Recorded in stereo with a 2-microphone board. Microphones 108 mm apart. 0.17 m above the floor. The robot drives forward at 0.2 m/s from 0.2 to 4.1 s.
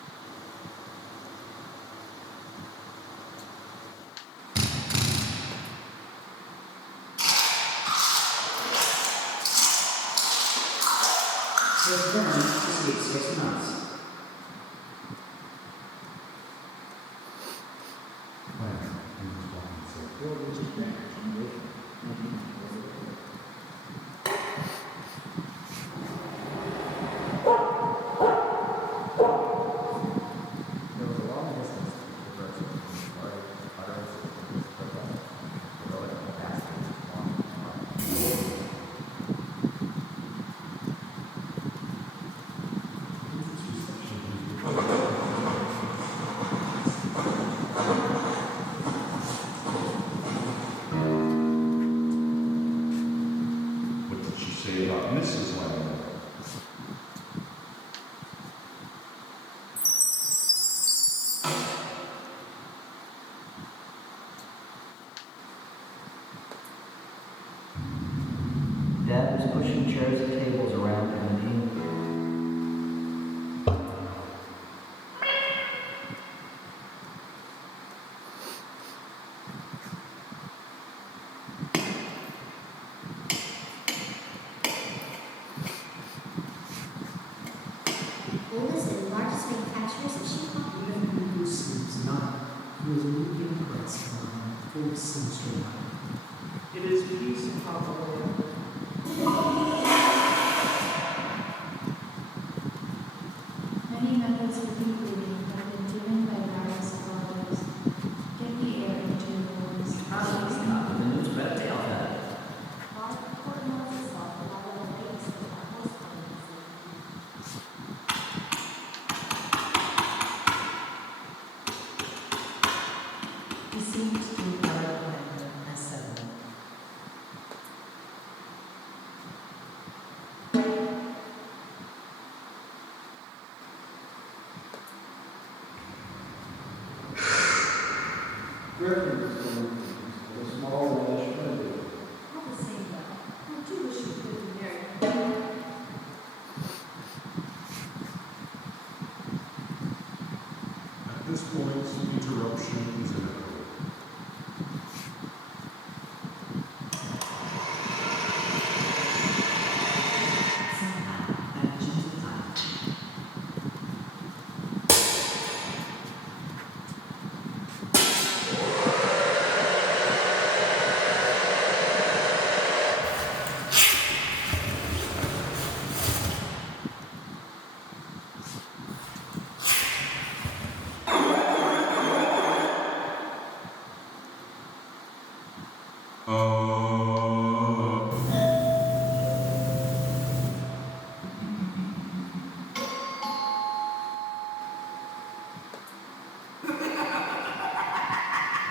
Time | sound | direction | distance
4.5 | a drill | 45° right (ahead or behind) | 0.8 m
7.2 | chewing | 50° right (ahead or behind) | 2.0 m
11.8 | a woman speaking | 50° left (ahead or behind) | 2.5 m
18.6 | a man speaking | 25° left (ahead or behind) | 1.2 m
20.2 | a man speaking | 50° right (ahead or behind) | 1.8 m
24.2 | boiling | 45° left (ahead or behind) | 1.3 m
27.4 | a dog barking | 55° left (ahead or behind) | 1.9 m
31.0 | a man speaking | 25° left (ahead or behind) | 1.1 m
37.9 | a zipper | 60° right (ahead or behind) | 1.8 m
43.3 | a man speaking | 45° left (ahead or behind) | 2.5 m
44.6 | writing | 55° right (ahead or behind) | 2 m
50.9 | a guitar | 30° left (ahead or behind) | 1.5 m
54.1 | a man speaking | 25° left (ahead or behind) | 1.5 m
59.8 | a chime | 60° left (ahead or behind) | 1.1 m
61.4 | a snare drum | centre (ahead or behind) | 0.8 m
67.8 | a whoosh | 15° right (ahead or behind) | 2.5 m
69.1 | a man speaking | 20° left (ahead or behind) | 1.1 m
71.8 | a guitar | 35° right (ahead or behind) | 2.5 m
73.7 | a toilet flushing | 80° left | 0.8 m
75.1 | a cat meowing | 45° right (ahead or behind) | 1.1 m
81.7 | chopping | 10° right (ahead or behind) | 0.7 m
88.3 | a woman speaking | 40° right (ahead or behind) | 1.5 m
90.7 | a man speaking | 30° right (ahead or behind) | 1.4 m
96.7 | a woman speaking | 25° right (ahead or behind) | 2 m
99.0 | a toilet flushing | 25° left (ahead or behind) | 1.4 m
103.9 | a woman speaking | 30° right (ahead or behind) | 1.9 m
109.9 | a man speaking | 25° left (ahead or behind) | 1.3 m
112.9 | a woman speaking | 20° left (ahead or behind) | 1.5 m
118.1 | typing on a keyboard | 20° right (ahead or behind) | 0.9 m
123.7 | a woman speaking | 20° left (ahead or behind) | 1.0 m
130.5 | a snare drum | 50° left (ahead or behind) | 1.2 m
135.8 | breathing | 15° right (ahead or behind) | 1.6 m
138.8 | a man speaking | 30° right (ahead or behind) | 2.5 m
142.3 | a woman speaking | 10° right (ahead or behind) | 2 m
145.0 | a snare drum | 80° right | 1.9 m
151.1 | a man speaking | 30° left (ahead or behind) | 1.1 m
156.9 | a blender | 75° right (ahead or behind) | 0.6 m
160.7 | a man speaking | 15° right (ahead or behind) | 1.9 m
162.6 | dishes clattering | 40° right (ahead or behind) | 0.9 m
164.9 | breaking glass | 20° right (ahead or behind) | 2.5 m
168.3 | a hair dryer | 45° right (ahead or behind) | 1.6 m
173.0 | a zipper | 45° right (ahead or behind) | 0.9 m
178.9 | a zipper | 45° left (ahead or behind) | 1.2 m
181.1 | an alarm | 20° right (ahead or behind) | 1.0 m
186.3 | singing | 5° left (ahead or behind) | 0.5 m
188.1 | a doorbell | 30° right (ahead or behind) | 1.8 m
191.2 | laughter | 40° left (ahead or behind) | 1.6 m
192.8 | a doorbell | 10° right (ahead or behind) | 1.6 m
196.6 | laughter | 35° right (ahead or behind) | 1.3 m